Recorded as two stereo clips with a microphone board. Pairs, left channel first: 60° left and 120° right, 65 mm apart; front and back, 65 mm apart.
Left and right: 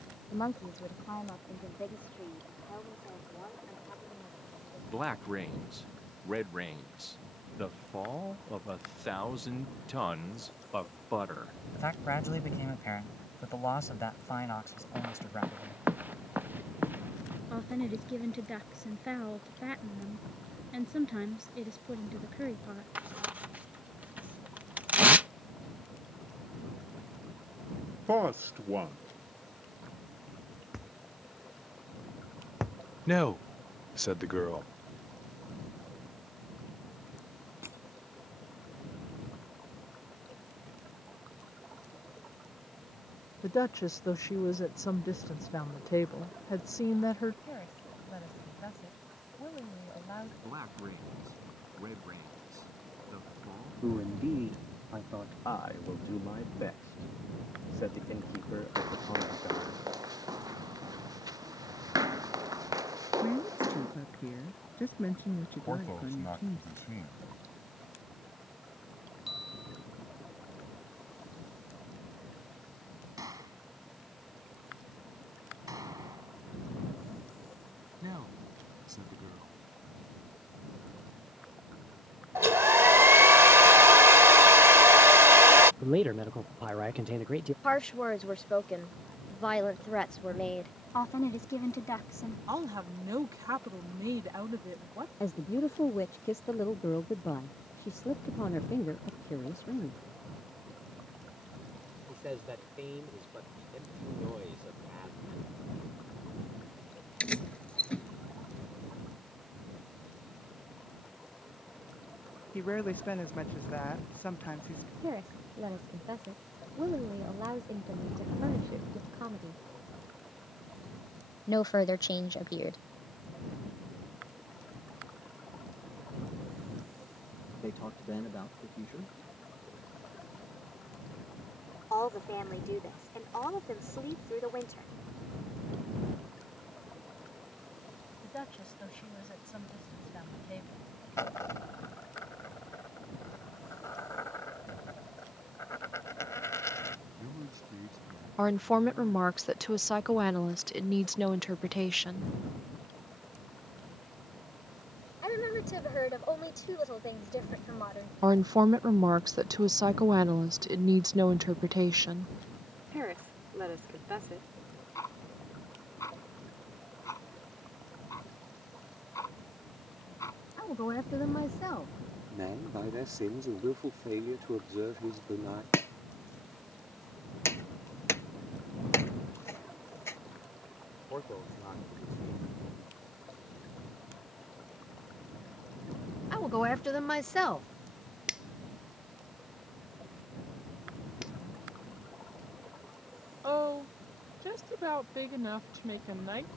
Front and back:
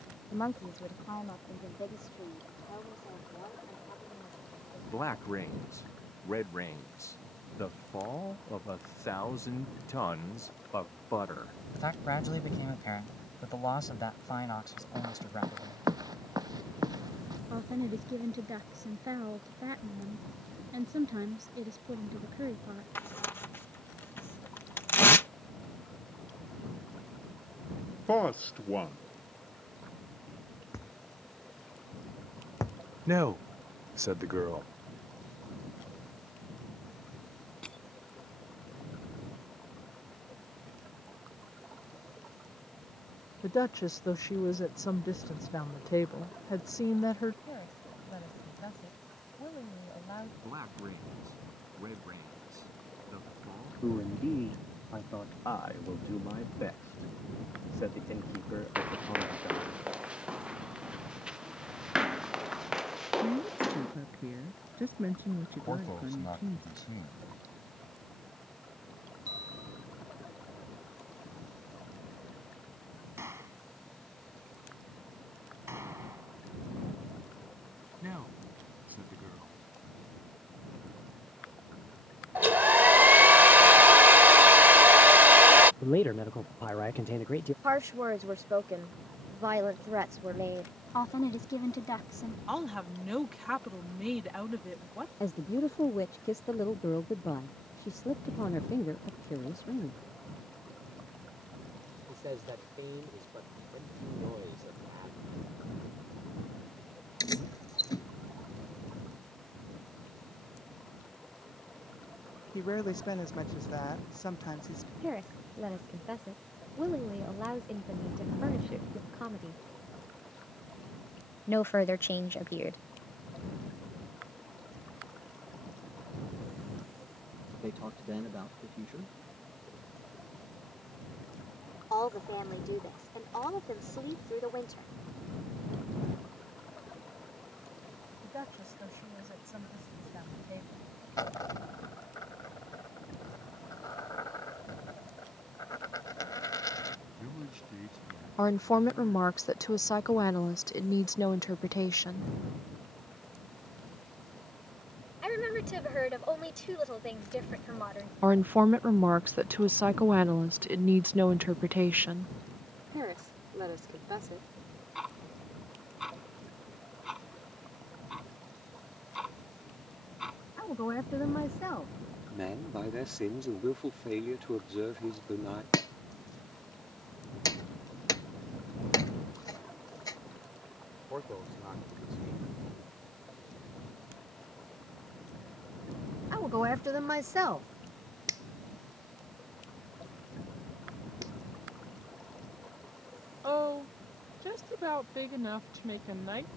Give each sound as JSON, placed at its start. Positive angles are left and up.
{"t": 0.3, "sound": "a woman speaking", "azimuth_deg": 45}
{"t": 4.9, "sound": "a man speaking", "azimuth_deg": -35}
{"t": 11.7, "sound": "a man speaking", "azimuth_deg": 15}
{"t": 14.9, "sound": "footsteps", "azimuth_deg": 175}
{"t": 17.5, "sound": "a woman speaking", "azimuth_deg": 160}
{"t": 22.9, "sound": "tearing paper", "azimuth_deg": -55}
{"t": 28.1, "sound": "a man speaking", "azimuth_deg": -70}
{"t": 30.7, "sound": "a thud", "azimuth_deg": -35}
{"t": 33.1, "sound": "a man speaking", "azimuth_deg": 145}
{"t": 37.6, "sound": "crushing", "azimuth_deg": -80}
{"t": 43.4, "sound": "a woman speaking", "azimuth_deg": 25}
{"t": 47.4, "sound": "a woman speaking", "azimuth_deg": 15}
{"t": 50.4, "sound": "a man speaking", "azimuth_deg": -150}
{"t": 53.8, "sound": "a man speaking", "azimuth_deg": -60}
{"t": 55.5, "sound": "a man speaking", "azimuth_deg": 35}
{"t": 58.8, "sound": "running footsteps", "azimuth_deg": -110}
{"t": 63.2, "sound": "a woman speaking", "azimuth_deg": 120}
{"t": 65.7, "sound": "a man speaking", "azimuth_deg": 10}
{"t": 69.3, "sound": "a bell", "azimuth_deg": 155}
{"t": 73.2, "sound": "a gunshot", "azimuth_deg": -135}
{"t": 78.0, "sound": "a man speaking", "azimuth_deg": -115}
{"t": 82.3, "sound": "a hair dryer", "azimuth_deg": -140}
{"t": 85.8, "sound": "a man speaking", "azimuth_deg": -50}
{"t": 87.6, "sound": "a woman speaking", "azimuth_deg": 135}
{"t": 90.9, "sound": "a woman speaking", "azimuth_deg": 20}
{"t": 92.5, "sound": "a woman speaking", "azimuth_deg": -100}
{"t": 95.2, "sound": "a woman speaking", "azimuth_deg": 25}
{"t": 102.1, "sound": "a man speaking", "azimuth_deg": 165}
{"t": 107.2, "sound": "keys jangling", "azimuth_deg": -15}
{"t": 112.5, "sound": "a woman speaking", "azimuth_deg": -5}
{"t": 115.0, "sound": "a woman speaking", "azimuth_deg": -105}
{"t": 121.5, "sound": "a woman speaking", "azimuth_deg": 50}
{"t": 127.6, "sound": "a man speaking", "azimuth_deg": 115}
{"t": 131.9, "sound": "a woman speaking", "azimuth_deg": 15}
{"t": 138.2, "sound": "a woman speaking", "azimuth_deg": 135}
{"t": 141.2, "sound": "a dropped coin", "azimuth_deg": 20}
{"t": 147.1, "sound": "a man speaking", "azimuth_deg": -100}
{"t": 148.4, "sound": "a woman speaking", "azimuth_deg": -35}
{"t": 155.2, "sound": "a woman speaking", "azimuth_deg": 80}
{"t": 158.2, "sound": "a woman speaking", "azimuth_deg": -120}
{"t": 162.9, "sound": "a woman speaking", "azimuth_deg": 180}
{"t": 164.9, "sound": "ticking", "azimuth_deg": 95}
{"t": 170.6, "sound": "a woman speaking", "azimuth_deg": 45}
{"t": 172.3, "sound": "a man speaking", "azimuth_deg": -100}
{"t": 175.7, "sound": "chopping", "azimuth_deg": 10}
{"t": 181.1, "sound": "a man speaking", "azimuth_deg": 100}
{"t": 186.3, "sound": "a woman speaking", "azimuth_deg": 140}
{"t": 188.3, "sound": "a finger snap", "azimuth_deg": 160}
{"t": 193.4, "sound": "a woman speaking", "azimuth_deg": -150}